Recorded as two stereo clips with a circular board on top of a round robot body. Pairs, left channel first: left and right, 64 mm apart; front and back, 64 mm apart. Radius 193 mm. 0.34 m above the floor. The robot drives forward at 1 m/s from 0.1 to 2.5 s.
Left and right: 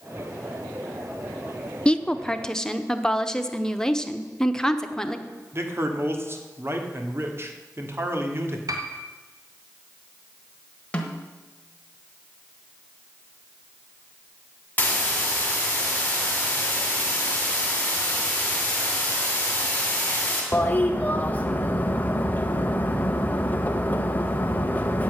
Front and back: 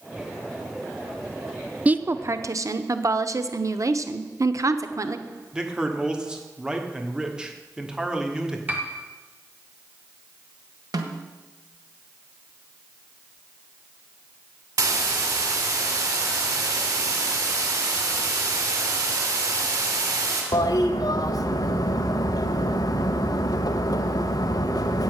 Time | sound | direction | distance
1.9 | a woman speaking | 140° left | 0.8 m
5.5 | a man speaking | 105° right | 1.8 m
8.7 | a piano | 115° right | 2 m
10.9 | a snare drum | 160° left | 1.6 m
14.8 | a hiss | 155° left | 3 m
20.5 | a toilet flushing | 25° left | 0.8 m